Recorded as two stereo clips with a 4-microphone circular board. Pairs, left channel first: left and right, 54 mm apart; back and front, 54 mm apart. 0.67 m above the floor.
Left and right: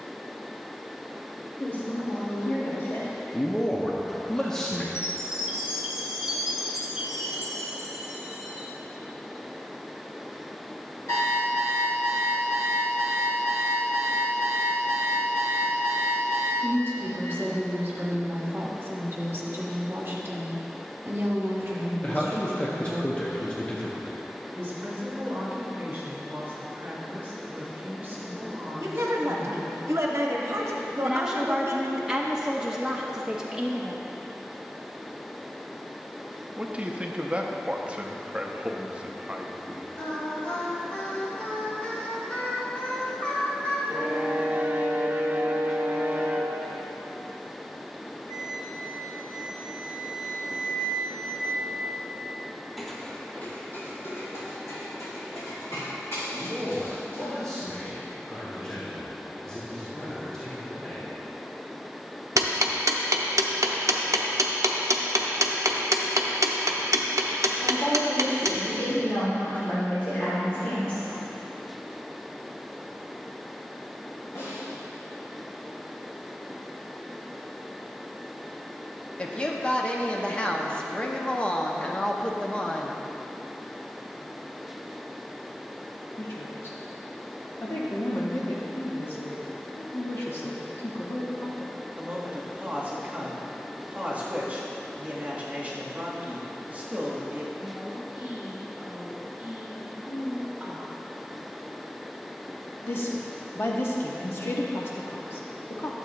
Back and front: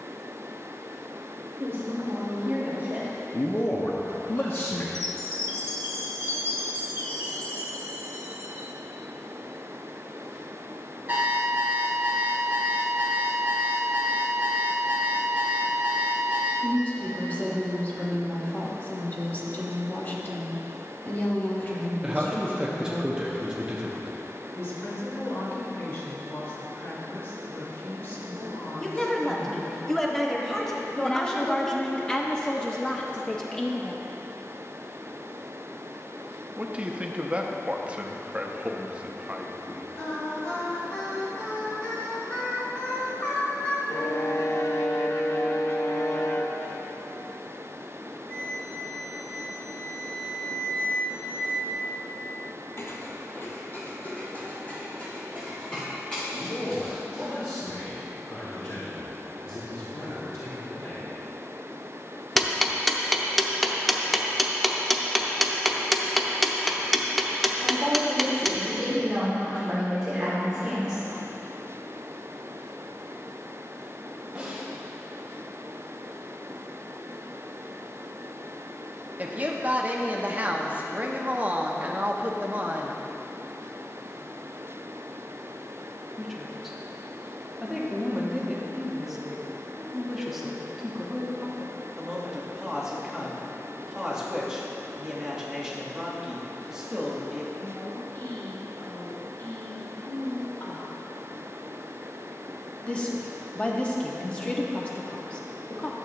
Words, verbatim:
有什么好明天感谢？哦，闷死你！Newspapers said he was bringing my false images of George Washington and yelling after him. How to effect this project was the difficulty. His principal occupation was the practice of the few simple arts. You've never loved him. You have neither heart nor the National Guardsmen and the soldiers laughed as they took aim at him. What do you think of that, Watson? Cried Holmes in high glee. If you've got any in the house, bring them along and I'll put them on. Richard, I think the woman did it previously, maliciously, to provoke profit. The moment of pause had come, pause which, in the imagination of Röntgen, still remained. This way, by this gate and straight across the cross.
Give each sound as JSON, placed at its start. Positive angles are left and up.
{"t": 1.6, "sound": "a woman speaking", "azimuth_deg": 35, "distance_m": 2.0}
{"t": 3.3, "sound": "a man speaking", "azimuth_deg": 165, "distance_m": 0.6}
{"t": 5.0, "sound": "a chime", "azimuth_deg": -15, "distance_m": 0.9}
{"t": 11.1, "sound": "an alarm clock", "azimuth_deg": 55, "distance_m": 2.0}
{"t": 16.6, "sound": "a woman speaking", "azimuth_deg": -135, "distance_m": 1.6}
{"t": 22.0, "sound": "a man speaking", "azimuth_deg": 55, "distance_m": 0.7}
{"t": 24.5, "sound": "a woman speaking", "azimuth_deg": -140, "distance_m": 2.0}
{"t": 28.8, "sound": "a woman speaking", "azimuth_deg": -95, "distance_m": 0.9}
{"t": 31.0, "sound": "a woman speaking", "azimuth_deg": -140, "distance_m": 0.6}
{"t": 36.6, "sound": "a man speaking", "azimuth_deg": -45, "distance_m": 0.5}
{"t": 40.0, "sound": "singing", "azimuth_deg": 140, "distance_m": 2.0}
{"t": 43.9, "sound": "a violin", "azimuth_deg": -150, "distance_m": 0.5}
{"t": 48.3, "sound": "a flute", "azimuth_deg": 120, "distance_m": 1.4}
{"t": 52.8, "sound": "footsteps", "azimuth_deg": 180, "distance_m": 1.0}
{"t": 56.3, "sound": "a man speaking", "azimuth_deg": 165, "distance_m": 1.5}
{"t": 62.4, "sound": "ticking", "azimuth_deg": -90, "distance_m": 0.6}
{"t": 67.6, "sound": "a woman speaking", "azimuth_deg": 75, "distance_m": 1.4}
{"t": 74.3, "sound": "a snare drum", "azimuth_deg": 75, "distance_m": 2.5}
{"t": 79.2, "sound": "a woman speaking", "azimuth_deg": 30, "distance_m": 0.6}
{"t": 86.2, "sound": "a woman speaking", "azimuth_deg": 85, "distance_m": 1.1}
{"t": 92.0, "sound": "a man speaking", "azimuth_deg": -65, "distance_m": 1.3}
{"t": 97.6, "sound": "a woman speaking", "azimuth_deg": -165, "distance_m": 2.5}
{"t": 102.8, "sound": "a woman speaking", "azimuth_deg": 115, "distance_m": 0.8}